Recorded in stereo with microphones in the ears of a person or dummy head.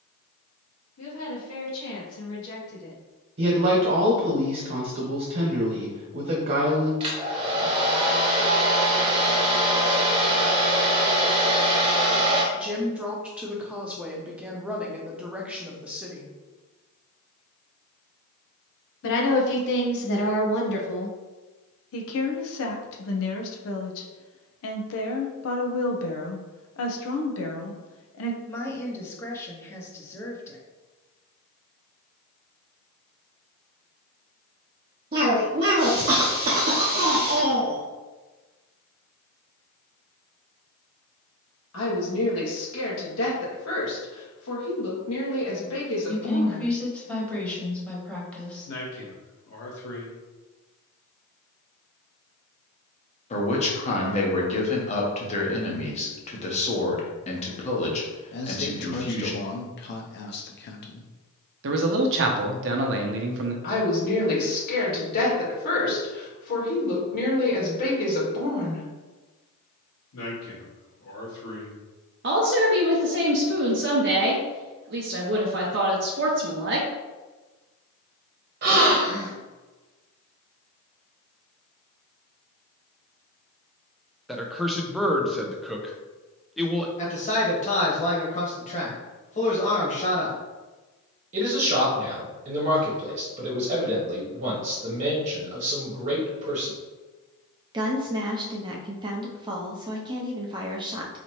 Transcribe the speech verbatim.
He had liked all police constables tenderly, with a guileless Jim dropped to the causeway and began running in the direction of the city. But I know a few things that are wonderful. He carried a sack to the nearest village, and there bought a wheelbarrow, a strong barrel, and a My indiscretion has deserved it. No, no. I was nearly scared to death at first, for he looked nearly as big as a You can boy. increase its vibrations by practice. Snipe R three. For which crime they were given up to their enemies, to the sword, and to pillage, As and they to trudged confusion. along, Tot asked the captain. There was a little chapel down a lane leading from the I was nearly scared to death at first, for he looked nearly as big as a barn. Nightcap R three. I'll serve you with the same spoon some day. At least I would if I thought it sportsmanlike. That accursed bird, said the cook. It will... At the sight of ties lying across the track, Fuller's arm shot up. It is a shop now, in the marketplace, but it was evidently once the mansion of some great person. Gun smashed in that confounded fall, so I can't even fire a shot.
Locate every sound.
1.0 s a woman speaking: 85° left, 1.6 m; by 3.0 s 50° left (ahead or behind), 1.5 m
3.4 s a man speaking: 45° right (ahead or behind), 1.2 m
7.0 s a hair dryer: 35° right (ahead or behind), 1.2 m
12.5 s a woman speaking: centre (ahead or behind), 0.7 m
19.0 s a woman speaking: 65° left (ahead or behind), 1.0 m
21.9 s a woman speaking: 75° left (ahead or behind), 0.8 m
28.5 s a woman speaking: 10° left (ahead or behind), 0.9 m
35.1 s a cough: 40° right (ahead or behind), 0.8 m
41.7 s a woman speaking: 80° left, 1.9 m
46.1 s a woman speaking: 5° left (ahead or behind), 1.4 m
48.7 s a man speaking: 70° left (ahead or behind), 0.9 m
53.3 s a man speaking: 35° left (ahead or behind), 0.8 m
58.3 s a man speaking: 55° left (ahead or behind), 0.7 m
61.6 s a man speaking: 65° right (ahead or behind), 0.6 m
63.6 s a woman speaking: 50° left (ahead or behind), 1.7 m
70.1 s a man speaking: 80° left, 1.9 m
72.2 s a woman speaking: 50° right (ahead or behind), 0.6 m
78.6 s a gasp: 55° right (ahead or behind), 1.0 m
84.3 s a man speaking: 5° right (ahead or behind), 0.6 m
87.0 s a man speaking: 40° left (ahead or behind), 1.3 m
91.3 s a man speaking: 45° right (ahead or behind), 1.2 m
97.7 s a woman speaking: 20° right (ahead or behind), 0.6 m